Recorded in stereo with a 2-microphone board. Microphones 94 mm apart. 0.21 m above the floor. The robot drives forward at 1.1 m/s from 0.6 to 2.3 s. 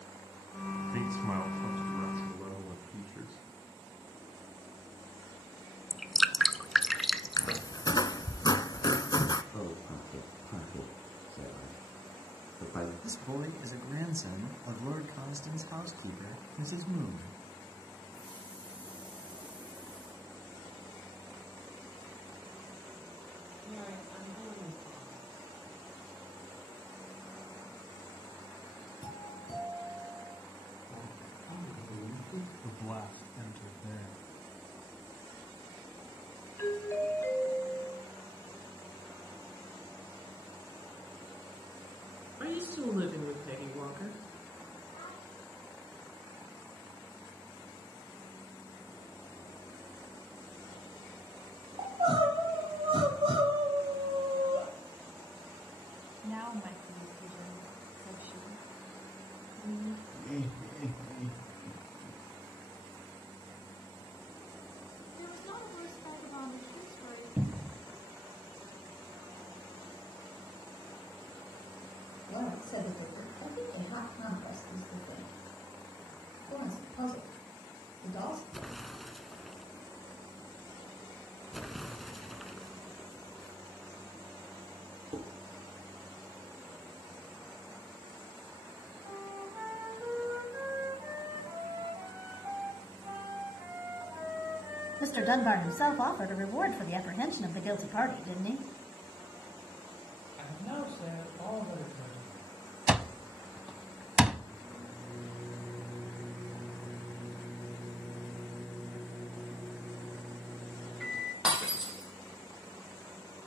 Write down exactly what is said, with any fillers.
Faint smile touched the rascal well features. Oh, Parker, Parker, said I. The pilot. This boy is a grandson of Lord Constance's housekeeper, Missus Moon. The blast entered there. Are you still living with Peggy Walker? Now, my dear Peter, said she. Mm. Warwick said that the perfect and hot contrast is the thing. Florence is puzzled. The dolls? Mister Dunbar himself offered a reward for the apprehension of the guilty party, didn't he? I have now said all that is written.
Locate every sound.
0.9 s a man speaking: 25° right (ahead or behind), 1.0 m; by 3.4 s 15° right (ahead or behind), 1.9 m
5.9 s dripping: centre (ahead or behind), 0.7 m
7.4 s a squeak: 45° left (ahead or behind), 0.7 m
9.5 s a man speaking: 25° left (ahead or behind), 1.7 m
13.0 s a man speaking: 35° right (ahead or behind), 1.1 m
18.1 s a hiss: 10° right (ahead or behind), 4 m
23.6 s a woman speaking: centre (ahead or behind), 6 m
29.0 s a doorbell: 55° left (ahead or behind), 3 m
30.9 s a woman speaking: 35° left (ahead or behind), 6 m
32.6 s a man speaking: 20° left (ahead or behind), 1.1 m
36.6 s a doorbell: 25° left (ahead or behind), 2.0 m
42.4 s a woman speaking: 20° right (ahead or behind), 3 m
44.9 s a child speaking: 60° left (ahead or behind), 3.5 m
51.8 s crying: 70° right (ahead or behind), 4.5 m
56.2 s a woman speaking: 15° right (ahead or behind), 1.6 m
60.1 s laughter: 10° left (ahead or behind), 1.4 m
65.2 s a woman speaking: 45° left (ahead or behind), 1.6 m
67.4 s a cupboard door: 20° right (ahead or behind), 1.0 m
72.3 s a woman speaking: 50° left (ahead or behind), 4 m
78.5 s an explosion: centre (ahead or behind), 1.5 m
85.1 s dishes clattering: 80° right, 4 m
89.0 s a flute: 25° right (ahead or behind), 7 m
95.0 s a woman speaking: 25° left (ahead or behind), 1.2 m
100.4 s a man speaking: 15° left (ahead or behind), 6 m
102.9 s an alarm clock: 10° right (ahead or behind), 0.5 m
104.5 s a microwave: centre (ahead or behind), 2.5 m
111.4 s breaking glass: 10° right (ahead or behind), 4.5 m